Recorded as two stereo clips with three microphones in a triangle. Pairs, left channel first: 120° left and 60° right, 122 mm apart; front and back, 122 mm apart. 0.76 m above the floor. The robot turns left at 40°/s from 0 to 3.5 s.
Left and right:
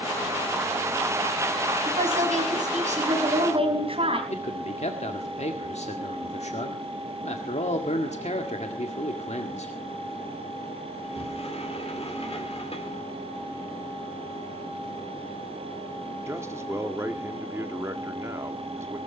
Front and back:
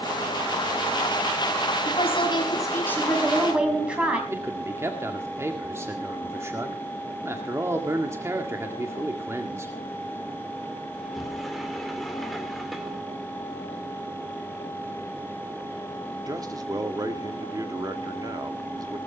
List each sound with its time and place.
1.9 s a woman speaking: 35° right, 5.5 m; by 4.2 s 100° right, 5.5 m
4.3 s a man speaking: 115° left, 1.8 m
10.9 s a sliding door: 90° left, 2.5 m
16.3 s a man speaking: 125° right, 1.9 m